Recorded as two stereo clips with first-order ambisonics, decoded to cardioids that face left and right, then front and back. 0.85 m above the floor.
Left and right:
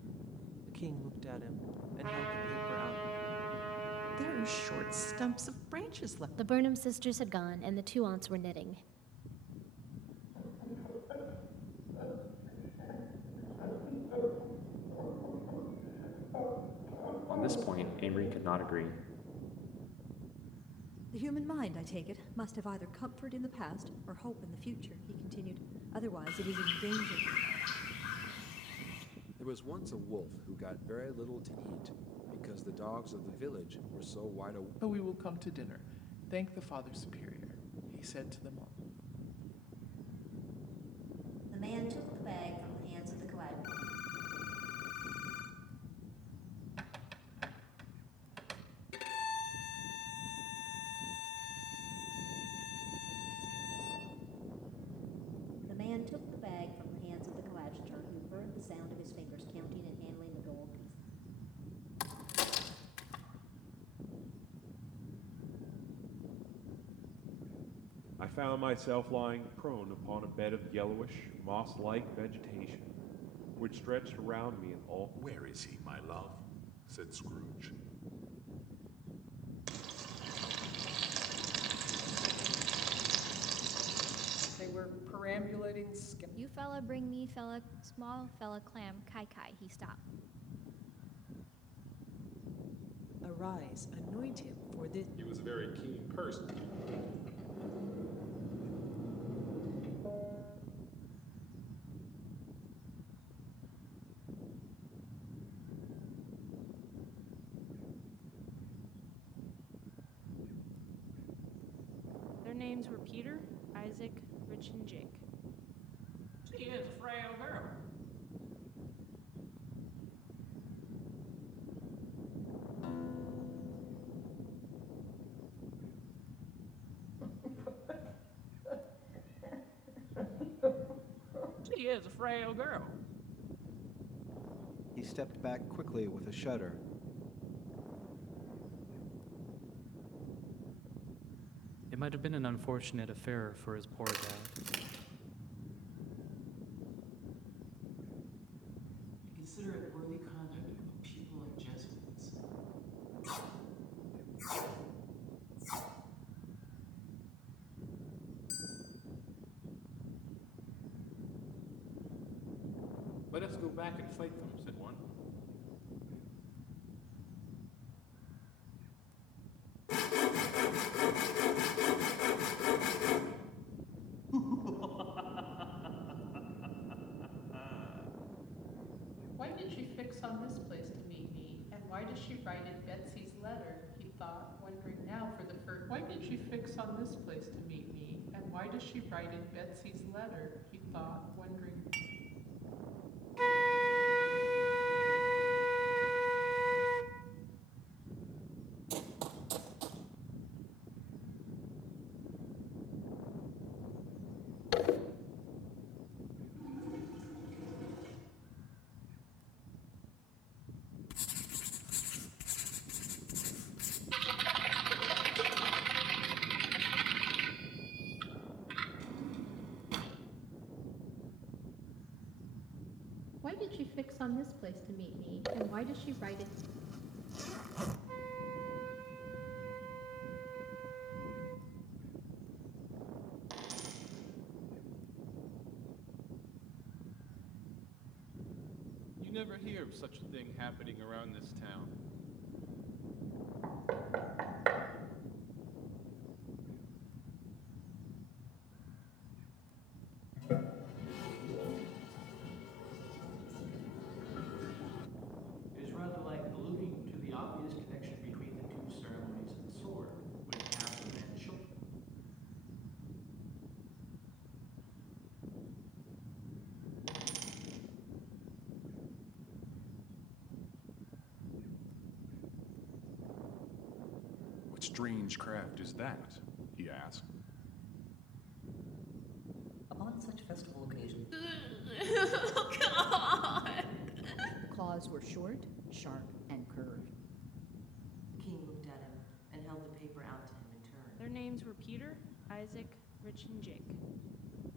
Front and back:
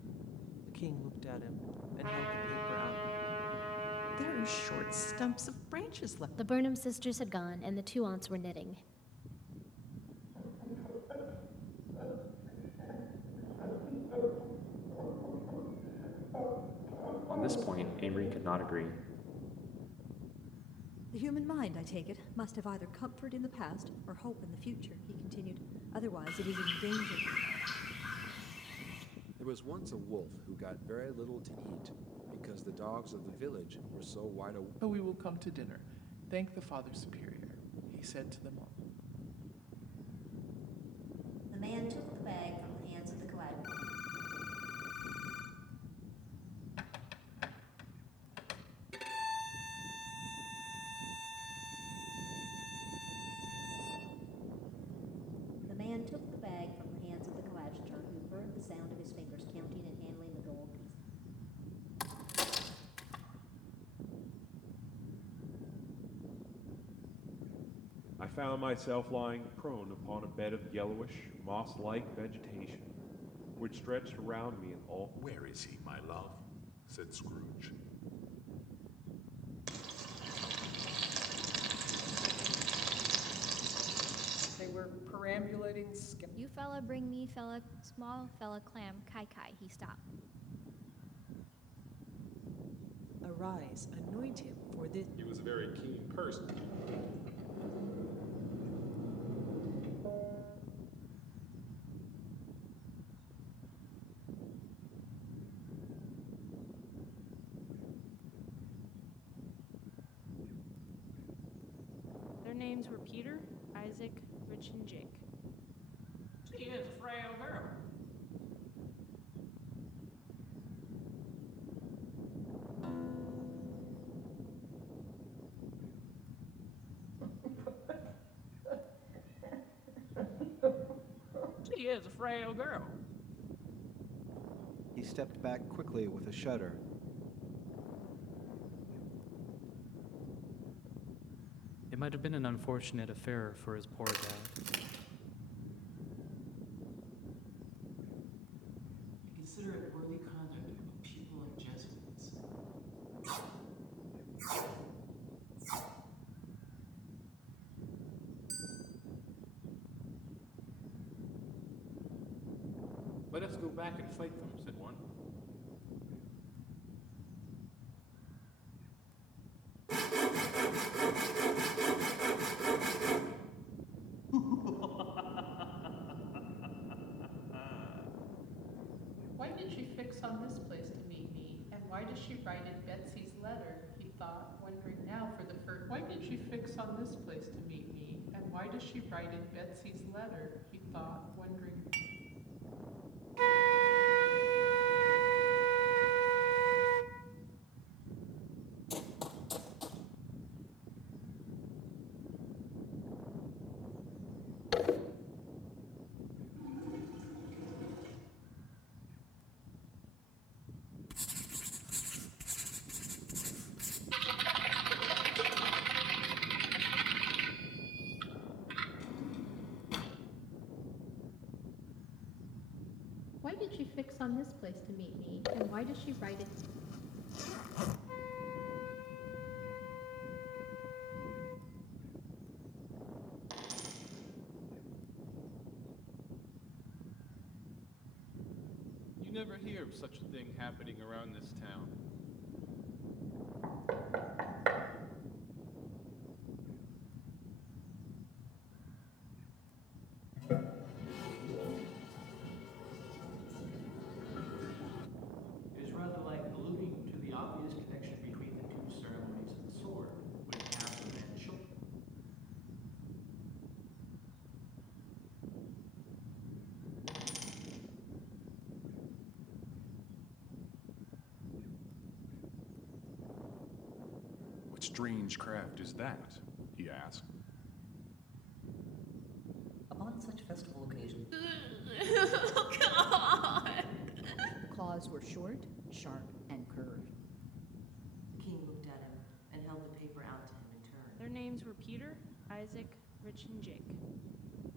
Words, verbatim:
The king looked at him and held the paper out. There are short stumps of branches left. The Burnham sisters had gone, and the two aunts were knitting. On this point, Amory could not agree. The human mind, I take it, must have either comfort in the past or hope in the future, he continued. Otherwise, it is in danger. There was once a wolf who got very little to eat because the dogs of the village were so wide awake. But we will come to dinner. Thank the Father Superior, he said to them all. The man took the bag from the hands of the coadjutor. took the bag from the hands of the coadjutor, who heard the sound of his fingers counting and handling the gold piece. I found myself lying prone upon a bed of yellowish, moss-like vegetation, which stretched around me in all... Where is he, my love? Said Scrooge. They were perambulating... You fella bring me fella, small fella clam, kai kai, he stopped. Arise, anoint him for this... He was a very keen person. Their names were Peter, Isaac, Rich, and Jake. She is a frail girl. She is a frail girl. He stepped back quickly with a shudder. It might have been an unfortunate affair for his poor dad. I consider it worthy conduct of people like Jesuits. Let us go back and fight them, said one. Why did she fix on this place to meet me? And why does she write in Betsy's letter? He thought, wondering now for the first. Why did she fix on this place to meet me? And why does she write in Betsy's letter? He thought, wondering. Why did she fix on this place to meet me? And why does she write it? You never hear of such a thing happening around this town. Strange craft is that? He asked. Upon such festival occasions, oh, God. Claws were short, sharp, and curved. The king looked at him and held the paper out to him in turn. Their names were Peter, Isaac, Rich, and Jake.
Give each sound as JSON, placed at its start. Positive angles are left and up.
{"t": 0.7, "sound": "a woman speaking", "azimuth_deg": -25, "distance_m": 0.8}
{"t": 2.0, "sound": "a trumpet", "azimuth_deg": -155, "distance_m": 10.0}
{"t": 4.2, "sound": "a woman speaking", "azimuth_deg": -30, "distance_m": 1.1}
{"t": 6.4, "sound": "a woman speaking", "azimuth_deg": -85, "distance_m": 0.6}
{"t": 10.3, "sound": "laughter", "azimuth_deg": 90, "distance_m": 6.5}
{"t": 17.3, "sound": "a man speaking", "azimuth_deg": 80, "distance_m": 1.6}
{"t": 21.1, "sound": "a woman speaking", "azimuth_deg": 5, "distance_m": 0.7}
{"t": 26.3, "sound": "a bird", "azimuth_deg": 75, "distance_m": 3.5}
{"t": 29.4, "sound": "a man speaking", "azimuth_deg": 160, "distance_m": 0.6}
{"t": 34.8, "sound": "a woman speaking", "azimuth_deg": 145, "distance_m": 1.1}
{"t": 41.5, "sound": "a woman speaking", "azimuth_deg": -160, "distance_m": 6.5}
{"t": 43.6, "sound": "a phone ringing", "azimuth_deg": 65, "distance_m": 2.0}
{"t": 46.8, "sound": "a squeak", "azimuth_deg": -15, "distance_m": 1.1}
{"t": 48.9, "sound": "a violin", "azimuth_deg": 100, "distance_m": 2.0}
{"t": 55.7, "sound": "a woman speaking", "azimuth_deg": -115, "distance_m": 1.5}
{"t": 62.0, "sound": "a crack", "azimuth_deg": 80, "distance_m": 2.0}
{"t": 68.2, "sound": "a man speaking", "azimuth_deg": -90, "distance_m": 0.8}
{"t": 75.2, "sound": "a man speaking", "azimuth_deg": -35, "distance_m": 1.9}
{"t": 79.7, "sound": "frying", "azimuth_deg": -135, "distance_m": 3.0}
{"t": 84.6, "sound": "a woman speaking", "azimuth_deg": 35, "distance_m": 1.7}
{"t": 86.4, "sound": "a woman speaking", "azimuth_deg": -130, "distance_m": 0.5}
{"t": 93.2, "sound": "a woman speaking", "azimuth_deg": 135, "distance_m": 1.2}
{"t": 95.2, "sound": "a man speaking", "azimuth_deg": 180, "distance_m": 3.5}
{"t": 96.5, "sound": "a sliding door", "azimuth_deg": 175, "distance_m": 4.5}
{"t": 100.0, "sound": "a piano", "azimuth_deg": 180, "distance_m": 2.0}
{"t": 112.4, "sound": "a woman speaking", "azimuth_deg": -35, "distance_m": 0.7}
{"t": 116.5, "sound": "a woman speaking", "azimuth_deg": -85, "distance_m": 5.0}
{"t": 122.8, "sound": "a guitar", "azimuth_deg": 95, "distance_m": 2.0}
{"t": 127.2, "sound": "laughter", "azimuth_deg": 175, "distance_m": 1.3}
{"t": 131.7, "sound": "a woman speaking", "azimuth_deg": -70, "distance_m": 0.7}
{"t": 135.0, "sound": "a man speaking", "azimuth_deg": 155, "distance_m": 0.7}
{"t": 141.9, "sound": "a man speaking", "azimuth_deg": -45, "distance_m": 0.7}
{"t": 144.1, "sound": "a crack", "azimuth_deg": -155, "distance_m": 3.5}
{"t": 149.3, "sound": "a woman speaking", "azimuth_deg": -175, "distance_m": 9.0}
{"t": 153.2, "sound": "tape being pulled", "azimuth_deg": 155, "distance_m": 2.5}
{"t": 158.5, "sound": "a bell", "azimuth_deg": 125, "distance_m": 8.5}
{"t": 163.3, "sound": "a man speaking", "azimuth_deg": 105, "distance_m": 2.0}
{"t": 169.9, "sound": "sawing", "azimuth_deg": 115, "distance_m": 2.5}
{"t": 174.3, "sound": "laughter", "azimuth_deg": 10, "distance_m": 1.7}
{"t": 179.4, "sound": "a woman speaking", "azimuth_deg": 145, "distance_m": 6.0}
{"t": 185.9, "sound": "a woman speaking", "azimuth_deg": -125, "distance_m": 5.0}
{"t": 191.9, "sound": "dishes clattering", "azimuth_deg": -150, "distance_m": 1.8}
{"t": 193.4, "sound": "a flute", "azimuth_deg": -175, "distance_m": 1.1}
{"t": 198.9, "sound": "running footsteps", "azimuth_deg": -70, "distance_m": 1.4}
{"t": 204.7, "sound": "a zipper", "azimuth_deg": 65, "distance_m": 1.4}
{"t": 206.6, "sound": "a splash", "azimuth_deg": -170, "distance_m": 6.5}
{"t": 211.1, "sound": "writing", "azimuth_deg": 95, "distance_m": 2.0}
{"t": 214.1, "sound": "typing on a keyboard", "azimuth_deg": -140, "distance_m": 1.4}
{"t": 219.0, "sound": "a drawer", "azimuth_deg": -55, "distance_m": 1.8}
{"t": 223.4, "sound": "a woman speaking", "azimuth_deg": -45, "distance_m": 1.5}
{"t": 225.4, "sound": "a zipper", "azimuth_deg": -5, "distance_m": 1.0}
{"t": 228.1, "sound": "a flute", "azimuth_deg": -45, "distance_m": 2.0}
{"t": 233.5, "sound": "a dropped coin", "azimuth_deg": -155, "distance_m": 5.5}
{"t": 239.2, "sound": "a man speaking", "azimuth_deg": -85, "distance_m": 1.5}
{"t": 243.6, "sound": "knocking", "azimuth_deg": -130, "distance_m": 2.5}
{"t": 250.4, "sound": "a toilet flushing", "azimuth_deg": 55, "distance_m": 0.9}
{"t": 255.7, "sound": "a man speaking", "azimuth_deg": -175, "distance_m": 8.0}
{"t": 260.5, "sound": "a dropped coin", "azimuth_deg": -105, "distance_m": 2.0}
{"t": 267.1, "sound": "a dropped coin", "azimuth_deg": -100, "distance_m": 3.0}
{"t": 274.7, "sound": "a man speaking", "azimuth_deg": 50, "distance_m": 1.0}
{"t": 279.9, "sound": "a man speaking", "azimuth_deg": 105, "distance_m": 5.0}
{"t": 281.3, "sound": "crying", "azimuth_deg": 175, "distance_m": 1.7}
{"t": 284.6, "sound": "a woman speaking", "azimuth_deg": -115, "distance_m": 0.7}
{"t": 288.3, "sound": "a woman speaking", "azimuth_deg": -170, "distance_m": 6.0}
{"t": 291.2, "sound": "a woman speaking", "azimuth_deg": 100, "distance_m": 0.8}